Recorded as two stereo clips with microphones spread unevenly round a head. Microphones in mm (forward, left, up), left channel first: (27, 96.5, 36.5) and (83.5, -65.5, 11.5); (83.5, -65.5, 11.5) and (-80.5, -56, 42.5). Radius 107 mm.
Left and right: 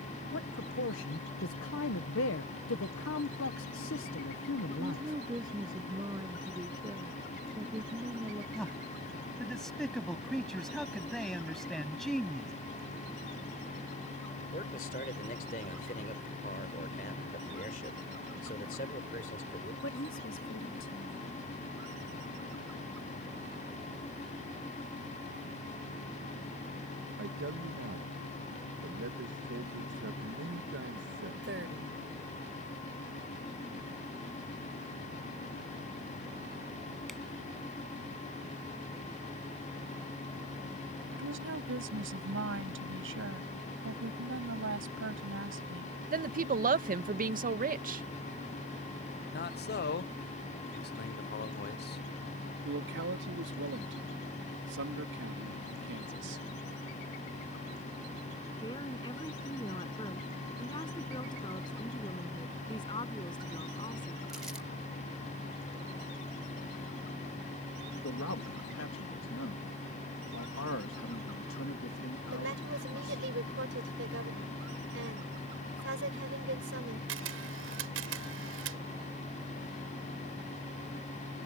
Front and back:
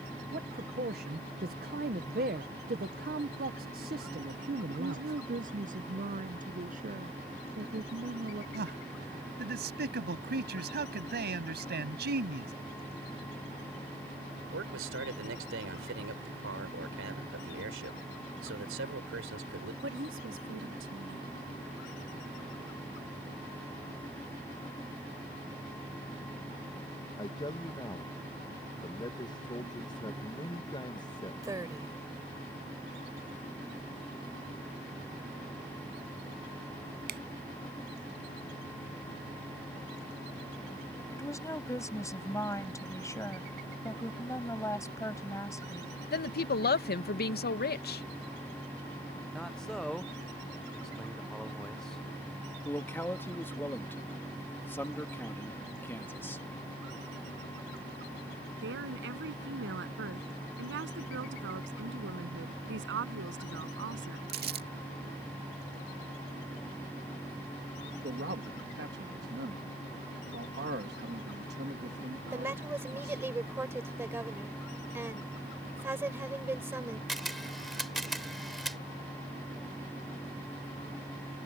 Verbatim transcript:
What proportion does climate bear to the complex system of human life? There's no business ignoring to be sure. But with many look up. The despicable creatures, how could they understand genius? Work was started the next day on fitting up the car or cabin of the airship, so that several persons could live. What use was freedom to me? I tell you now, the Mephish soldiers have many times said. Thirty. It was no business of mine, to be sure, but with nonetheless pertinacity. Then the people love him for being so rich. Not so, exclaimed a low voice. The locality was Wellington, Sumner County, Kansas. There in every female at birth, and as the girl develops into womanhood, these ovules develop also. The route of the capsule was known, while ours having been turned within hours. The matter was immediately reported to the governor, and, Fazan having been summoned,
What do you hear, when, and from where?
0.3 s a man speaking: 125° left
4.7 s a woman speaking: 145° right
8.5 s a man speaking: 165° right
14.5 s a man speaking: 165° left
19.8 s a woman speaking: 145° left
27.2 s a man speaking: 65° right
31.4 s a woman speaking: 115° right
37.1 s a finger snap: 160° right
41.1 s a woman speaking: 75° right
46.1 s a woman speaking: 30° right
49.3 s a man speaking: 80° left
52.6 s a man speaking: 80° right
58.6 s a woman speaking: straight behind
64.3 s crumpling: 160° right
68.0 s a man speaking: 130° left
72.3 s a woman speaking: 110° right
77.1 s a camera shutter: 95° right